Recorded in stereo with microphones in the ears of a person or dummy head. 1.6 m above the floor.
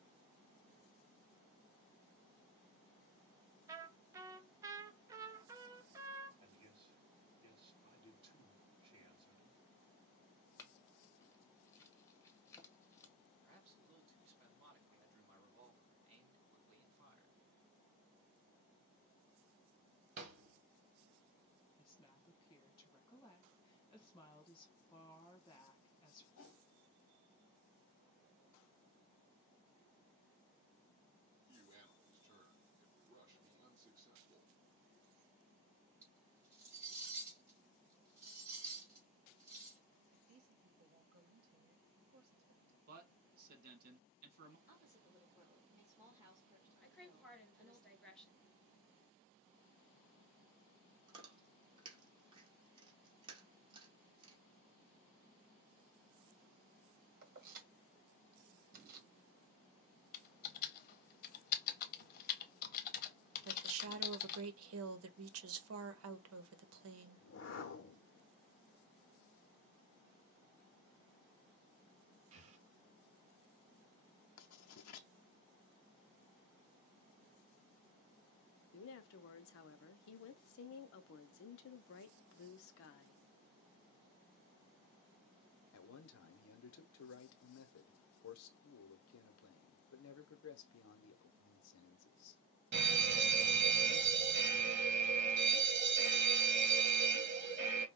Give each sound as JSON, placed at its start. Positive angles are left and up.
{"t": 3.7, "sound": "a trumpet", "side_deg": -20, "distance_m": 0.8}
{"t": 6.4, "sound": "a man speaking", "side_deg": -30, "distance_m": 3.0}
{"t": 10.6, "sound": "a clink", "side_deg": 20, "distance_m": 1.2}
{"t": 13.4, "sound": "a man speaking", "side_deg": -35, "distance_m": 3.5}
{"t": 20.2, "sound": "a thud", "side_deg": -40, "distance_m": 1.8}
{"t": 21.8, "sound": "a woman speaking", "side_deg": 15, "distance_m": 1.4}
{"t": 26.4, "sound": "a whoosh", "side_deg": 80, "distance_m": 1.0}
{"t": 31.5, "sound": "a man speaking", "side_deg": -20, "distance_m": 2.0}
{"t": 36.0, "sound": "cutlery clinking", "side_deg": -15, "distance_m": 3.5}
{"t": 40.1, "sound": "a woman speaking", "side_deg": -55, "distance_m": 1.0}
{"t": 42.9, "sound": "a man speaking", "side_deg": -55, "distance_m": 1.7}
{"t": 44.7, "sound": "a woman speaking", "side_deg": -15, "distance_m": 2.0}
{"t": 46.8, "sound": "a woman speaking", "side_deg": 0, "distance_m": 1.9}
{"t": 51.1, "sound": "chewing", "side_deg": -30, "distance_m": 1.8}
{"t": 57.2, "sound": "keys jangling", "side_deg": -55, "distance_m": 1.4}
{"t": 60.1, "sound": "typing on a keyboard", "side_deg": 50, "distance_m": 0.9}
{"t": 63.5, "sound": "a woman speaking", "side_deg": -85, "distance_m": 0.9}
{"t": 67.2, "sound": "a whoosh", "side_deg": 65, "distance_m": 0.8}
{"t": 72.3, "sound": "breathing", "side_deg": -40, "distance_m": 1.1}
{"t": 74.4, "sound": "writing", "side_deg": 75, "distance_m": 0.7}
{"t": 78.7, "sound": "a woman speaking", "side_deg": 65, "distance_m": 0.6}
{"t": 85.7, "sound": "a man speaking", "side_deg": 80, "distance_m": 0.9}
{"t": 92.7, "sound": "an alarm", "side_deg": -45, "distance_m": 2.0}